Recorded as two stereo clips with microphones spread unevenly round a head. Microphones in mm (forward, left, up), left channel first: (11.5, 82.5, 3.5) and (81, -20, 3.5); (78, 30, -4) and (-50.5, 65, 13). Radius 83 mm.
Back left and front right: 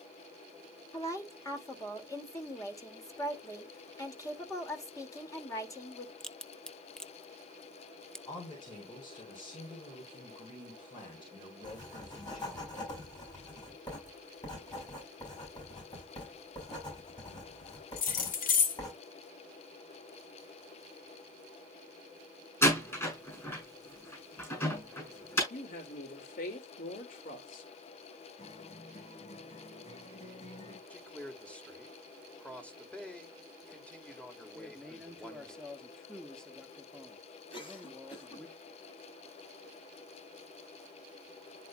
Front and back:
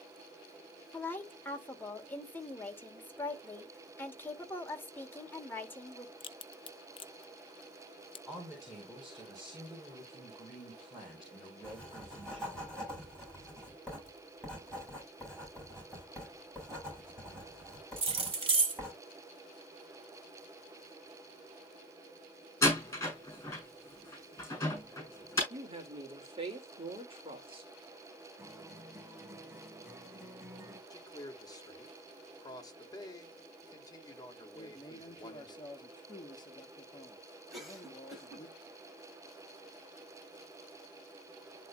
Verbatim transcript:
Polite, affable, insinuating, sprightly, and capable of speaking and writing with... On the table stood a singular-looking green plant in a red earthen jar. You have neither faith nor trust. She cleared the street, crossed the bay, continued on her way. We have made unto ourselves a true seductive home.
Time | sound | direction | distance
0.9 | a woman speaking | 60° left | 2.5 m
6.2 | a crack | 40° left | 0.8 m
8.2 | a man speaking | 75° left | 4 m
11.6 | writing | 70° left | 8 m
18.0 | keys jangling | 115° left | 2.5 m
22.6 | a door slam | 55° left | 6 m
25.5 | a woman speaking | 115° left | 3 m
28.4 | a guitar | 100° left | 1.5 m
30.9 | a man speaking | 45° left | 2.5 m
34.5 | a man speaking | 40° left | 1.6 m
37.5 | a cough | 75° left | 5.5 m